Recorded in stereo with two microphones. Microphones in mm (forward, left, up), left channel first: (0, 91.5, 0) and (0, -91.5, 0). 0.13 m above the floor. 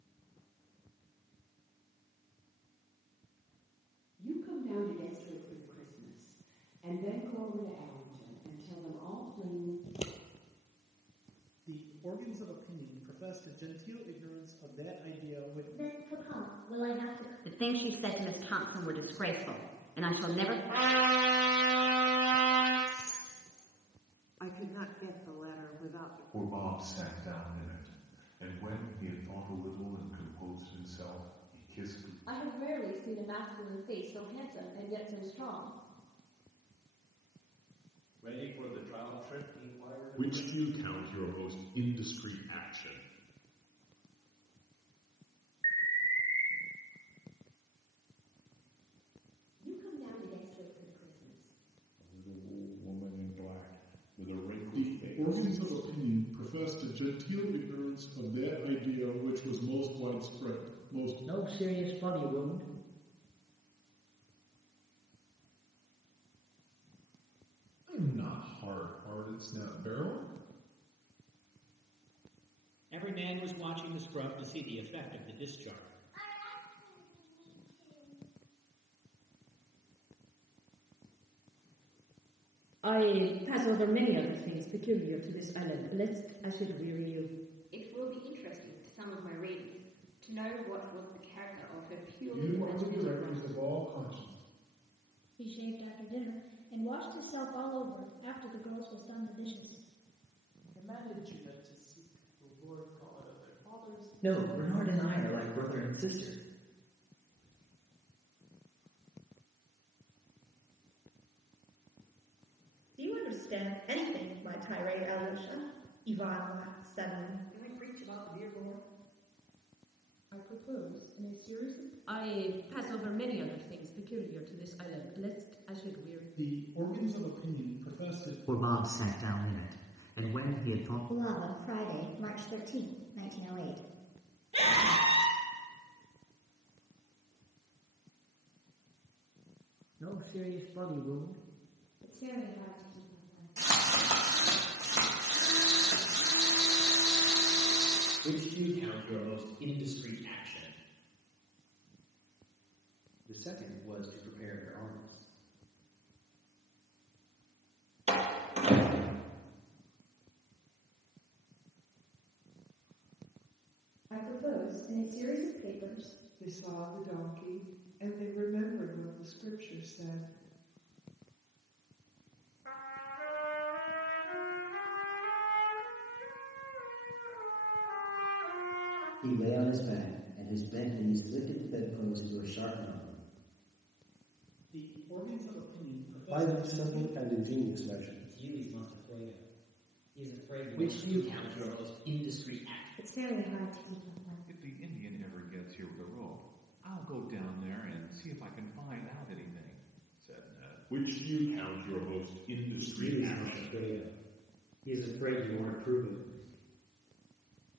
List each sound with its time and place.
4.2 s a woman speaking: centre (ahead or behind), 3.5 m
9.8 s scissors: 35° left (ahead or behind), 0.6 m
11.7 s a man speaking: 15° right (ahead or behind), 1.9 m
15.7 s a woman speaking: 5° left (ahead or behind), 4 m
17.4 s a woman speaking: 5° left (ahead or behind), 1.5 m
20.7 s a trumpet: 40° right (ahead or behind), 4.5 m
22.9 s keys jangling: 60° right (ahead or behind), 2 m
24.4 s a woman speaking: 15° left (ahead or behind), 1.0 m
26.3 s a man speaking: 20° right (ahead or behind), 3.5 m
32.3 s a woman speaking: 20° left (ahead or behind), 4.5 m
38.2 s a man speaking: centre (ahead or behind), 5.5 m
40.2 s a man speaking: 20° left (ahead or behind), 1.5 m
45.6 s an alarm: 20° left (ahead or behind), 2.0 m
49.6 s a woman speaking: 35° right (ahead or behind), 5.5 m
52.0 s a man speaking: 35° left (ahead or behind), 2 m
54.7 s a man speaking: 30° right (ahead or behind), 2 m
61.3 s a man speaking: 5° right (ahead or behind), 2 m
67.9 s a man speaking: 30° right (ahead or behind), 1.6 m
72.9 s a man speaking: 40° right (ahead or behind), 1.6 m
76.1 s a child speaking: 5° right (ahead or behind), 5.5 m
82.8 s a woman speaking: 45° right (ahead or behind), 1.8 m
87.7 s a woman speaking: 55° right (ahead or behind), 2.5 m
92.3 s a man speaking: 65° right (ahead or behind), 2.5 m
95.4 s a woman speaking: 30° left (ahead or behind), 2 m
100.6 s a woman speaking: 5° right (ahead or behind), 4 m
104.2 s a man speaking: 10° left (ahead or behind), 3 m
107.3 s whispering: 5° right (ahead or behind), 4 m
113.0 s a woman speaking: 40° right (ahead or behind), 2 m
117.5 s a man speaking: 50° left (ahead or behind), 2.5 m
120.3 s a woman speaking: 25° left (ahead or behind), 1.4 m
122.1 s a woman speaking: 5° left (ahead or behind), 1.4 m
126.4 s a man speaking: 65° left (ahead or behind), 3 m
128.5 s a man speaking: 15° left (ahead or behind), 1.1 m
131.1 s a woman speaking: 20° left (ahead or behind), 1.9 m
134.5 s a scream: 30° right (ahead or behind), 2 m
140.0 s a man speaking: 15° right (ahead or behind), 1.6 m
142.0 s a woman speaking: 35° left (ahead or behind), 3 m
143.6 s a drill: 35° right (ahead or behind), 3.5 m
148.2 s a man speaking: 50° right (ahead or behind), 3 m
153.3 s a man speaking: 10° right (ahead or behind), 3 m
158.1 s a door slam: 35° right (ahead or behind), 1.5 m
164.1 s a woman speaking: 10° left (ahead or behind), 4 m
166.4 s a woman speaking: 40° left (ahead or behind), 2.5 m
172.7 s a trumpet: 85° left, 1.6 m
179.2 s a man speaking: 45° left (ahead or behind), 3.5 m
184.7 s a man speaking: 30° left (ahead or behind), 3 m
186.3 s a man speaking: 15° right (ahead or behind), 2.5 m
188.2 s a man speaking: 35° left (ahead or behind), 4.5 m
190.8 s a man speaking: 45° right (ahead or behind), 4.5 m
193.0 s a woman speaking: 15° left (ahead or behind), 3 m
194.5 s a man speaking: 50° right (ahead or behind), 1.8 m
200.9 s a man speaking: 15° left (ahead or behind), 2.5 m
202.8 s a man speaking: 45° left (ahead or behind), 1.7 m
206.2 s whispering: centre (ahead or behind), 1.8 m